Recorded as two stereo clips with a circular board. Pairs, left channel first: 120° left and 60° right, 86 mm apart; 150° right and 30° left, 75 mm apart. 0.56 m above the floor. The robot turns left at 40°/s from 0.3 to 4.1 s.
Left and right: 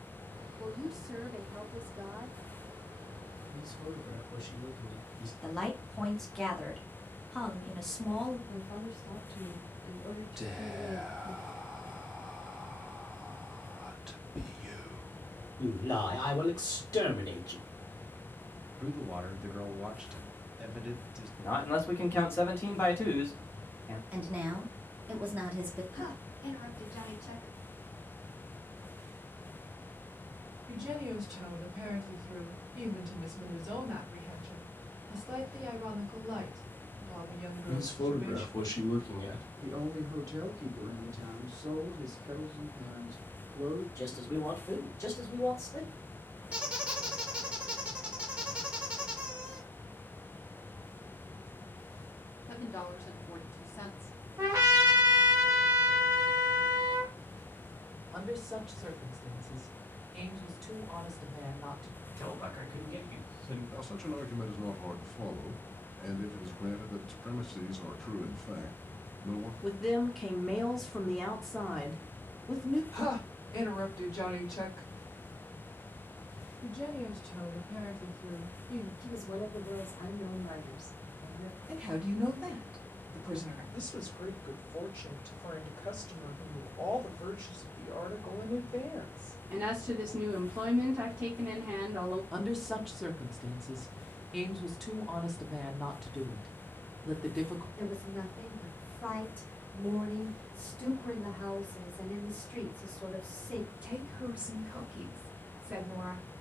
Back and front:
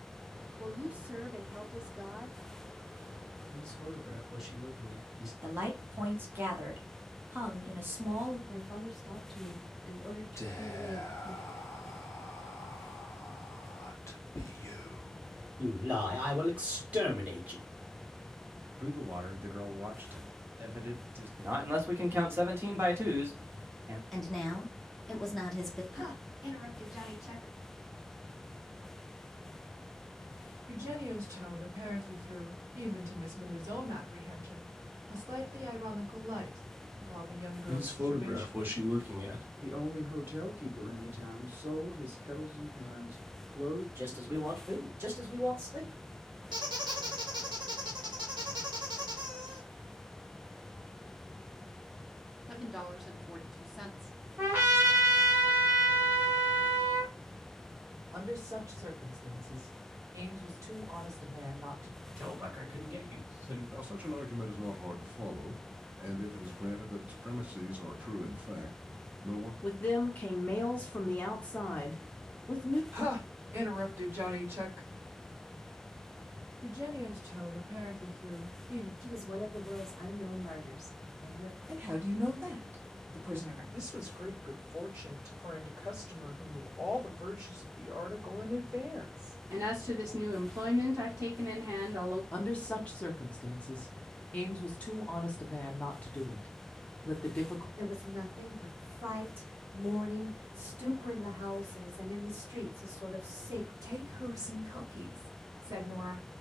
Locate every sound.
0.6 s a woman speaking: 30° left, 0.6 m; by 2.4 s 45° right, 0.6 m
3.5 s a man speaking: 140° left, 1.7 m; by 5.3 s 120° left, 1.7 m
5.4 s a woman speaking: 40° left, 0.8 m
8.5 s a woman speaking: 120° left, 1.5 m
10.4 s whispering: 140° right, 0.8 m
15.6 s a man speaking: 95° left, 1.5 m
18.8 s a man speaking: 10° left, 0.6 m
21.4 s a man speaking: 70° left, 0.8 m
24.1 s a woman speaking: 70° right, 0.7 m
25.9 s a woman speaking: 110° left, 1.8 m
30.7 s a woman speaking: 20° left, 1.4 m
37.7 s a man speaking: 85° left, 1.1 m
39.6 s a woman speaking: 25° right, 1.0 m
44.0 s a man speaking: 75° left, 1.6 m
46.5 s a squeak: 15° left, 0.8 m
52.5 s a woman speaking: 115° left, 0.6 m
54.4 s a trumpet: 20° right, 1.0 m
58.1 s a woman speaking: 30° left, 1.3 m
62.0 s a man speaking: 75° left, 1.7 m
63.7 s a man speaking: 40° left, 0.6 m
69.6 s a woman speaking: 155° right, 0.6 m
72.9 s a woman speaking: 80° left, 1.4 m
76.6 s a woman speaking: 75° left, 1.1 m
79.0 s a woman speaking: 110° left, 1.5 m
81.7 s a woman speaking: 10° left, 1.0 m
83.7 s a woman speaking: 95° left, 1.7 m
89.5 s a woman speaking: 10° right, 1.2 m
92.3 s a woman speaking: 145° right, 0.6 m
97.8 s a woman speaking: 60° left, 1.4 m
103.8 s a woman speaking: 10° left, 1.3 m